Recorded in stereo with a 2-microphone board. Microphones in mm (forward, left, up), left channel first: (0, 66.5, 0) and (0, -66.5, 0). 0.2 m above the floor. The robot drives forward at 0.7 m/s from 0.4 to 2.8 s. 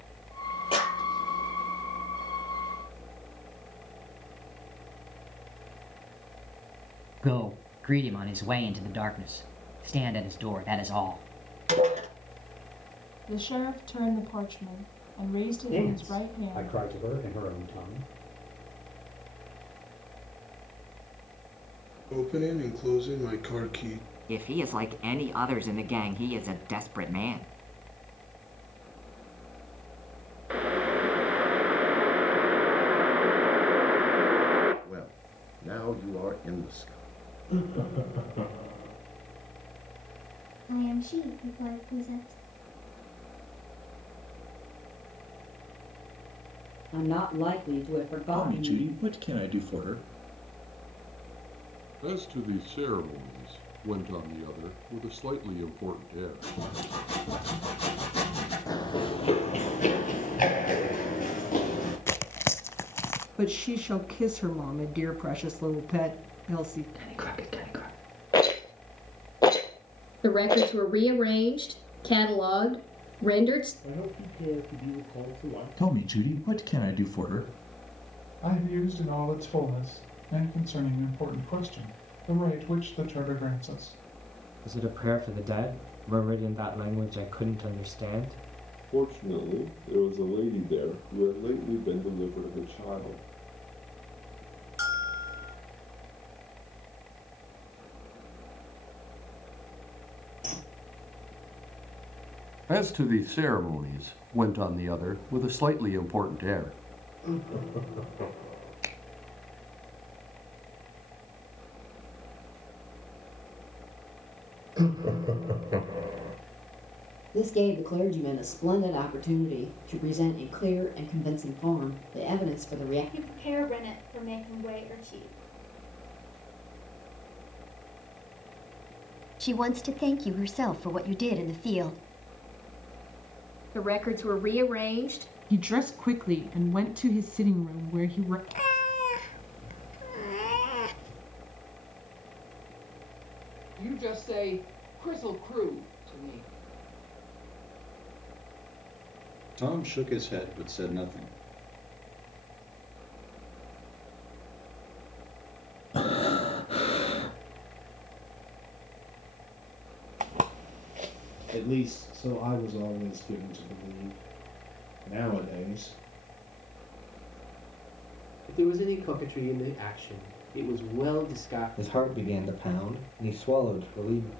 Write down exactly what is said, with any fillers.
Go, greet him on his way into the darkness. Stand at his door, that is all. The sheriff turned the parchment and raised it in his right hand. I cried to her in her own tongue. Opening and closing my car key. If he is like any others in the gang, he is a desperate man. Well, now you are in the sky. I am she, replied Cosette. I'm not likely to have forgotten. Tell me, Judy, what can I do for her? As to the ceremonies, went on the other, with a slightly important air. But she shall kiss her mama, dear precious little pet, Elsie. Candy crack, candy crack. The records were rearranged, catalogued, rendered. I hope you care to be recalled to life. Tell me, Judy, what can I do for her? I have used in all its fullness, and concerning an important question, the right which the Charter grants us. Was it a prayer for the dead, murmured in that language I couldn't understand? Fortunately, there was a lady there who had lately been delivered of a child. As to the ceremonies, went on the other, with a slightly important air. This gave the clergyman a splendid opportunity to present in clear and convincing form the evidence for the reaction. You prepare rennet for making whey or tea. She wants to thank you herself for what you did in the field. The records were rearranged. He dressed quickly and went to his sitting room where he re- You just say, Crystal Crew, to me. Tom shook his head but said nothing. At least, so I was always given to believe. Nowadays. If there was any coquetry in the action, it was well disguised. His heart began to pound, and he swallowed to relieve it.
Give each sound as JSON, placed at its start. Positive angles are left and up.
{"t": 0.7, "sound": "a clap", "side_deg": 45, "distance_m": 5.0}
{"t": 7.2, "sound": "a man speaking", "side_deg": -15, "distance_m": 1.0}
{"t": 11.7, "sound": "dishes clattering", "side_deg": -65, "distance_m": 1.5}
{"t": 13.3, "sound": "a woman speaking", "side_deg": 35, "distance_m": 2.0}
{"t": 15.7, "sound": "a man speaking", "side_deg": 70, "distance_m": 7.5}
{"t": 22.1, "sound": "keys jangling", "side_deg": 0, "distance_m": 2.0}
{"t": 24.3, "sound": "a man speaking", "side_deg": -15, "distance_m": 1.5}
{"t": 30.5, "sound": "a whoosh", "side_deg": -10, "distance_m": 1.5}
{"t": 34.8, "sound": "a man speaking", "side_deg": 10, "distance_m": 3.5}
{"t": 37.5, "sound": "laughter", "side_deg": 60, "distance_m": 2.5}
{"t": 40.7, "sound": "a woman speaking", "side_deg": 80, "distance_m": 6.5}
{"t": 46.9, "sound": "a woman speaking", "side_deg": 45, "distance_m": 4.5}
{"t": 48.3, "sound": "a man speaking", "side_deg": -45, "distance_m": 2.5}
{"t": 52.0, "sound": "a man speaking", "side_deg": -50, "distance_m": 1.8}
{"t": 56.4, "sound": "sawing", "side_deg": 45, "distance_m": 5.5}
{"t": 58.7, "sound": "running footsteps", "side_deg": 25, "distance_m": 2.0}
{"t": 62.1, "sound": "tearing paper", "side_deg": 20, "distance_m": 0.6}
{"t": 63.4, "sound": "a woman speaking", "side_deg": -5, "distance_m": 1.4}
{"t": 67.0, "sound": "whispering", "side_deg": 0, "distance_m": 3.0}
{"t": 68.3, "sound": "a rattle", "side_deg": 30, "distance_m": 1.5}
{"t": 70.2, "sound": "a woman speaking", "side_deg": 35, "distance_m": 3.0}
{"t": 73.8, "sound": "a man speaking", "side_deg": 50, "distance_m": 3.5}
{"t": 75.8, "sound": "a man speaking", "side_deg": 30, "distance_m": 1.4}
{"t": 78.4, "sound": "a man speaking", "side_deg": 60, "distance_m": 7.5}
{"t": 84.7, "sound": "a man speaking", "side_deg": -30, "distance_m": 2.0}
{"t": 88.9, "sound": "a man speaking", "side_deg": 45, "distance_m": 5.5}
{"t": 94.8, "sound": "a bell", "side_deg": -20, "distance_m": 3.0}
{"t": 100.4, "sound": "a bird", "side_deg": -70, "distance_m": 3.5}
{"t": 102.7, "sound": "a man speaking", "side_deg": -15, "distance_m": 1.4}
{"t": 107.2, "sound": "laughter", "side_deg": 70, "distance_m": 7.0}
{"t": 108.8, "sound": "a finger snap", "side_deg": -20, "distance_m": 1.0}
{"t": 114.8, "sound": "laughter", "side_deg": -30, "distance_m": 3.0}
{"t": 117.3, "sound": "a woman speaking", "side_deg": 60, "distance_m": 6.5}
{"t": 123.1, "sound": "a woman speaking", "side_deg": 70, "distance_m": 5.5}
{"t": 129.4, "sound": "a woman speaking", "side_deg": 0, "distance_m": 1.2}
{"t": 133.8, "sound": "a woman speaking", "side_deg": 15, "distance_m": 1.9}
{"t": 135.5, "sound": "a woman speaking", "side_deg": -10, "distance_m": 1.3}
{"t": 138.5, "sound": "a cat meowing", "side_deg": 70, "distance_m": 0.7}
{"t": 143.8, "sound": "a woman speaking", "side_deg": 40, "distance_m": 6.0}
{"t": 149.6, "sound": "a man speaking", "side_deg": -10, "distance_m": 4.0}
{"t": 155.9, "sound": "breathing", "side_deg": 50, "distance_m": 1.2}
{"t": 160.2, "sound": "footsteps", "side_deg": -65, "distance_m": 0.7}
{"t": 161.5, "sound": "a man speaking", "side_deg": 65, "distance_m": 3.5}
{"t": 168.5, "sound": "a man speaking", "side_deg": 30, "distance_m": 4.5}
{"t": 171.8, "sound": "a man speaking", "side_deg": 45, "distance_m": 5.0}